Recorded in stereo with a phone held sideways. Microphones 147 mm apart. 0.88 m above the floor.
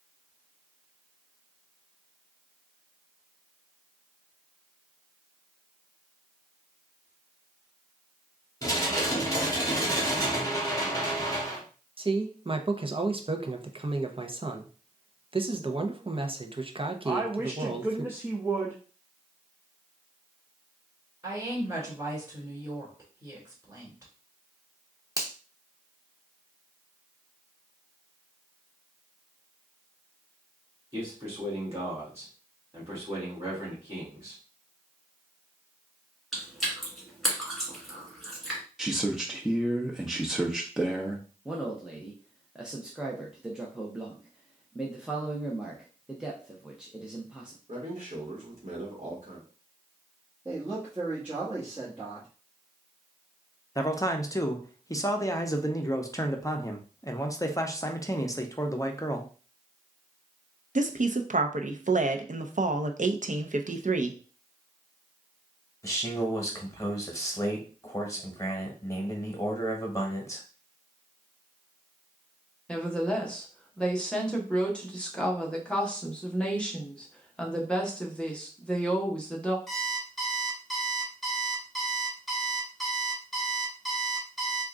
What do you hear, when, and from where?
8.6 s dishes clattering: 25° left (ahead or behind), 1.2 m
12.0 s a man speaking: 35° right (ahead or behind), 0.6 m
17.1 s a woman speaking: 15° right (ahead or behind), 0.6 m
21.2 s a woman speaking: 20° right (ahead or behind), 2.5 m
25.2 s a finger snap: 25° right (ahead or behind), 0.8 m
30.9 s a man speaking: 20° right (ahead or behind), 1.8 m
36.3 s chewing: centre (ahead or behind), 1.9 m
38.8 s a man speaking: centre (ahead or behind), 0.6 m
41.5 s a man speaking: 5° right (ahead or behind), 0.7 m
47.7 s a man speaking: 45° right (ahead or behind), 1.3 m
50.5 s a man speaking: 10° right (ahead or behind), 1.4 m
53.8 s a man speaking: 25° left (ahead or behind), 0.6 m
60.8 s a woman speaking: 60° right (ahead or behind), 0.5 m
65.8 s a man speaking: 20° left (ahead or behind), 1.1 m
72.7 s a woman speaking: 5° left (ahead or behind), 1.0 m
79.7 s an alarm clock: centre (ahead or behind), 1.3 m